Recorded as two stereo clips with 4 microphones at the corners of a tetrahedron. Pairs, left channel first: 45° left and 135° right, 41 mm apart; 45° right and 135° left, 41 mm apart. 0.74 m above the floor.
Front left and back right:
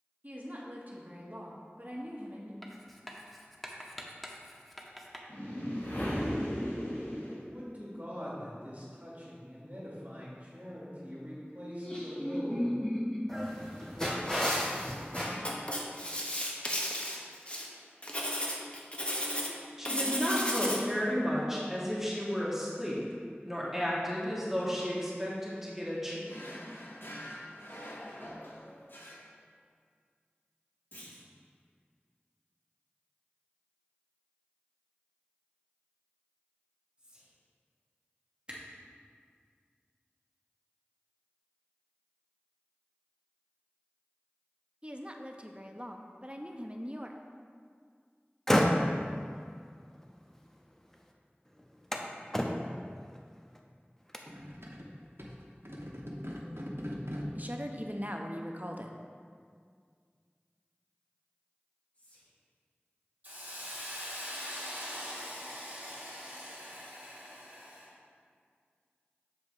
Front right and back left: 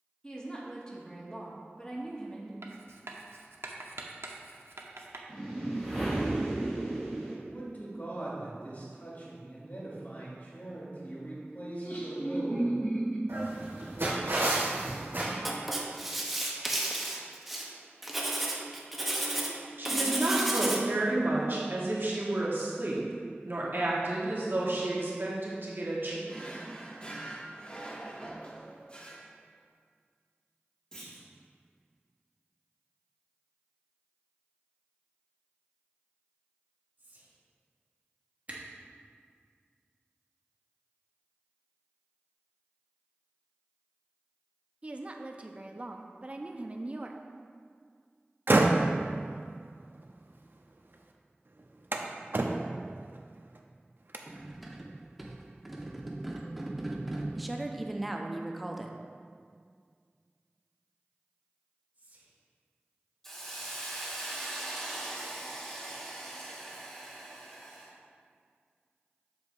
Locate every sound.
0.2 s a woman speaking: 105° right, 1.2 m
2.6 s writing: 135° left, 0.7 m
5.3 s a whoosh: 35° left, 3 m
7.5 s a man speaking: 85° right, 2.5 m
11.7 s laughter: 20° right, 1.8 m
13.3 s footsteps: 125° left, 2.5 m; by 15.3 s 100° left, 2.5 m
15.4 s writing: 50° left, 0.9 m
19.8 s a woman speaking: 145° left, 1.5 m
26.3 s a drawer: 20° left, 0.9 m
30.9 s a clunk: 25° left, 2.0 m
37.0 s whispering: 165° left, 2 m
38.5 s a camera shutter: 170° left, 1.1 m
44.8 s a woman speaking: 175° left, 0.5 m
48.5 s a door slam: 125° left, 0.5 m
54.3 s cutlery clinking: 135° right, 0.8 m
57.4 s a woman speaking: 135° right, 0.5 m
61.9 s whispering: 100° left, 2.5 m
63.2 s a hiss: 120° right, 1.5 m